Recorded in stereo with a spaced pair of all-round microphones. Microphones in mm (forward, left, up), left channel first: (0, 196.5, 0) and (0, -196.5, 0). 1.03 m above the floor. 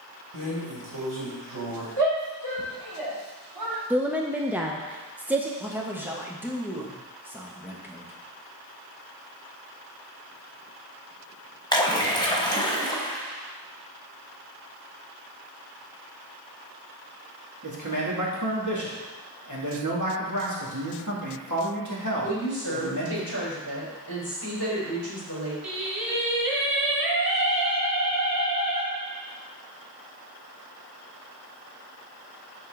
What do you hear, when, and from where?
0.3 s a drawer: 80° right, 2.5 m
2.0 s a shout: 70° right (ahead or behind), 4.5 m
3.9 s a woman speaking: 5° right (ahead or behind), 0.6 m
5.6 s a man speaking: 5° right (ahead or behind), 1.6 m
11.7 s a splash: 10° left (ahead or behind), 1.4 m
17.6 s a man speaking: 50° right (ahead or behind), 2 m
22.2 s a woman speaking: 50° left (ahead or behind), 4 m
25.6 s singing: 70° right (ahead or behind), 2 m